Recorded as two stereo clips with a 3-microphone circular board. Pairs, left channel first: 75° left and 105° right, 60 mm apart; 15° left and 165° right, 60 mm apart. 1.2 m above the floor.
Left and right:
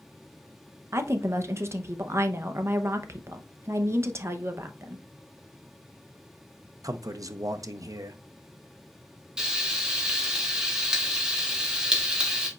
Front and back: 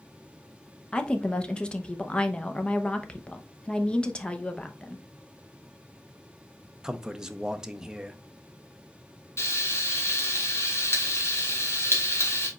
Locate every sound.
0.9 s a woman speaking: 60° right, 0.7 m
6.8 s a man speaking: 90° right, 0.6 m
9.4 s frying: 25° right, 1.3 m